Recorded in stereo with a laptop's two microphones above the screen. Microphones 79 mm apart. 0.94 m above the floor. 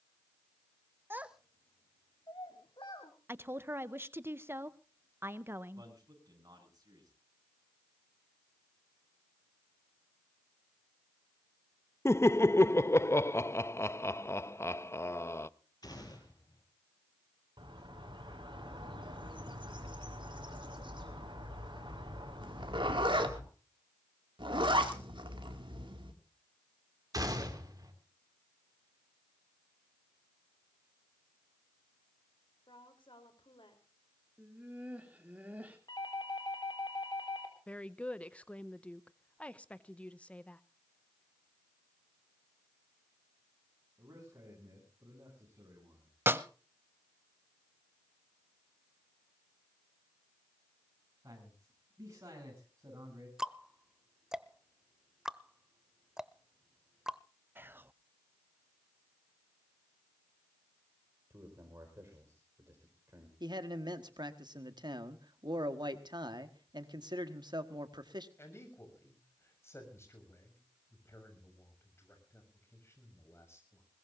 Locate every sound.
1.1 s a child speaking: 25° right (ahead or behind), 0.7 m; by 3.1 s 75° left (ahead or behind), 2.0 m
3.3 s a woman speaking: 30° right (ahead or behind), 0.6 m
5.8 s a man speaking: 45° right (ahead or behind), 8.5 m
12.1 s laughter: 35° left (ahead or behind), 0.7 m
15.8 s a gunshot: 50° left (ahead or behind), 3.5 m
17.6 s a bird: 75° right (ahead or behind), 3.5 m
22.4 s a zipper: 75° right (ahead or behind), 2 m
27.1 s a gunshot: 50° right (ahead or behind), 2.5 m
32.7 s a woman speaking: 80° left, 3.5 m
34.4 s laughter: 15° right (ahead or behind), 2.5 m
35.9 s a doorbell: 60° left (ahead or behind), 4 m
37.7 s a woman speaking: 15° left (ahead or behind), 0.7 m
44.0 s a man speaking: 30° right (ahead or behind), 9.5 m
46.3 s a snare drum: 25° right (ahead or behind), 0.8 m
51.2 s a man speaking: 35° right (ahead or behind), 9 m
53.4 s ticking: 5° right (ahead or behind), 0.7 m
57.5 s whispering: 25° right (ahead or behind), 0.6 m
61.3 s a man speaking: 30° right (ahead or behind), 4.5 m
63.4 s a man speaking: 60° right (ahead or behind), 1.5 m
68.4 s a man speaking: 30° left (ahead or behind), 7 m